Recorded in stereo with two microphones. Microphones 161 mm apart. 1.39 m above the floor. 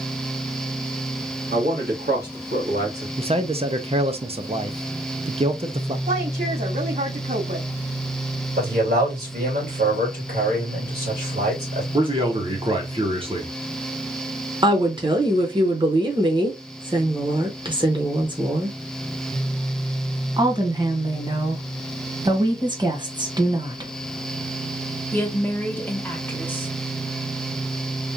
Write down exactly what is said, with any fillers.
I wanted to cross the footlights. And beside this utter carelessness of life, the guilt of the flight. Flying chairs are really hard to cope with. But he allowed his vehement fervor to carry him into such flights as... Where's the elder? He cried furiously. I would tell you if you would believe me, sang the lark, descending once more. Aldenham they know, but we his guests do not. He had married an actress.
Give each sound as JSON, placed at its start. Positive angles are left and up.
{"t": 1.5, "sound": "a man speaking", "side_deg": -85, "distance_m": 1.8}
{"t": 3.2, "sound": "a man speaking", "side_deg": -40, "distance_m": 0.5}
{"t": 6.1, "sound": "a woman speaking", "side_deg": -70, "distance_m": 2.0}
{"t": 8.6, "sound": "a man speaking", "side_deg": -75, "distance_m": 2.0}
{"t": 11.9, "sound": "a man speaking", "side_deg": -35, "distance_m": 1.0}
{"t": 14.6, "sound": "a woman speaking", "side_deg": -30, "distance_m": 1.1}
{"t": 20.4, "sound": "a woman speaking", "side_deg": -30, "distance_m": 1.3}
{"t": 25.1, "sound": "a woman speaking", "side_deg": 10, "distance_m": 0.9}